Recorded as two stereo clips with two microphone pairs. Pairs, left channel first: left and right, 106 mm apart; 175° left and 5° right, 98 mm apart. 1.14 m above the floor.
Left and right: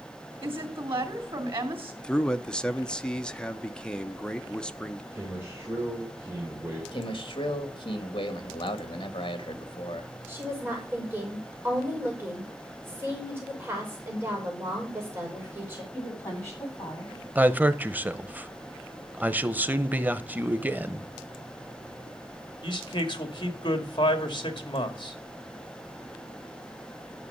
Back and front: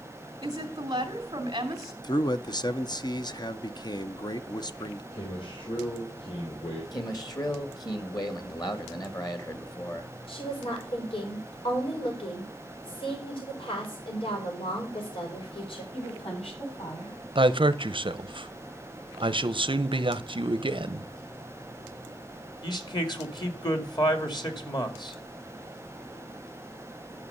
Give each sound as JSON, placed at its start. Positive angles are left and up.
{"t": 0.4, "sound": "a woman speaking", "azimuth_deg": -50, "distance_m": 2.5}
{"t": 2.0, "sound": "a man speaking", "azimuth_deg": 170, "distance_m": 0.8}
{"t": 5.1, "sound": "a man speaking", "azimuth_deg": -160, "distance_m": 3.5}
{"t": 6.9, "sound": "a man speaking", "azimuth_deg": 130, "distance_m": 2.0}
{"t": 10.3, "sound": "a woman speaking", "azimuth_deg": -155, "distance_m": 5.5}
{"t": 15.9, "sound": "a woman speaking", "azimuth_deg": 160, "distance_m": 9.0}
{"t": 17.4, "sound": "a man speaking", "azimuth_deg": -15, "distance_m": 0.7}
{"t": 22.6, "sound": "a man speaking", "azimuth_deg": 135, "distance_m": 2.0}